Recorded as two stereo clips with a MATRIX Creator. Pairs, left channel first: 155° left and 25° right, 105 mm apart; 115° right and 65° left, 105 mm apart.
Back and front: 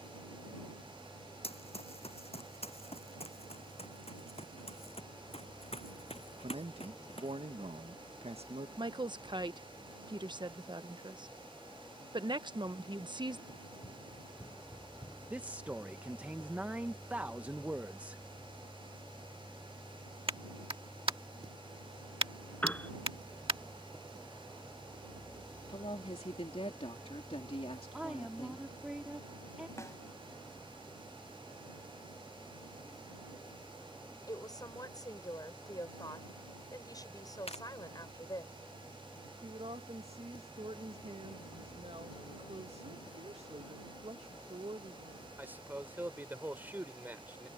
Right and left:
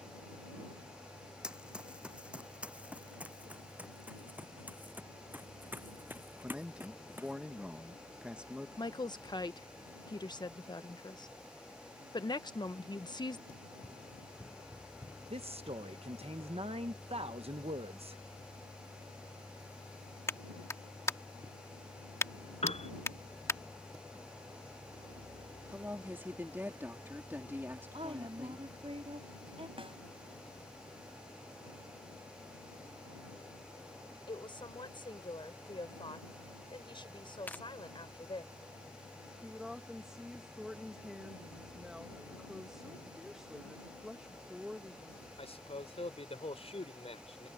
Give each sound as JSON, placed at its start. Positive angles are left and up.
{"t": 1.4, "sound": "running footsteps", "azimuth_deg": 150}
{"t": 6.4, "sound": "a man speaking", "azimuth_deg": -10}
{"t": 8.8, "sound": "a woman speaking", "azimuth_deg": -65}
{"t": 13.6, "sound": "running footsteps", "azimuth_deg": 175}
{"t": 15.3, "sound": "a man speaking", "azimuth_deg": 55}
{"t": 20.3, "sound": "a clap", "azimuth_deg": -50}
{"t": 22.6, "sound": "a piano", "azimuth_deg": -125}
{"t": 25.7, "sound": "a woman speaking", "azimuth_deg": 135}
{"t": 27.9, "sound": "a woman speaking", "azimuth_deg": 60}
{"t": 29.8, "sound": "a snare drum", "azimuth_deg": 95}
{"t": 34.3, "sound": "a woman speaking", "azimuth_deg": -150}
{"t": 37.5, "sound": "tearing paper", "azimuth_deg": 175}
{"t": 39.4, "sound": "a woman speaking", "azimuth_deg": -15}
{"t": 45.4, "sound": "a man speaking", "azimuth_deg": -95}